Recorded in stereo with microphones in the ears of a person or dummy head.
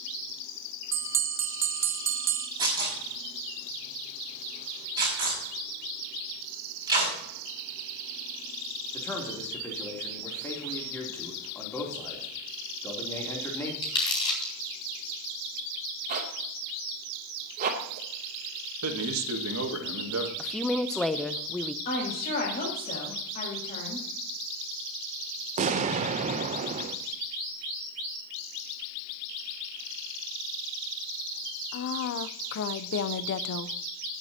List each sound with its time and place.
0.9 s a bell: 10° right (ahead or behind), 0.5 m
2.6 s tearing paper: 25° right (ahead or behind), 5.5 m
8.9 s a man speaking: 10° left (ahead or behind), 3 m
13.8 s crumpling: 30° left (ahead or behind), 4.5 m
16.1 s a zipper: 40° right (ahead or behind), 2.5 m
18.8 s a man speaking: 85° right, 1.9 m
20.4 s a woman speaking: centre (ahead or behind), 0.6 m
21.9 s a woman speaking: 40° left (ahead or behind), 7 m
25.6 s an explosion: 35° right (ahead or behind), 0.6 m
31.7 s a woman speaking: 65° left (ahead or behind), 0.7 m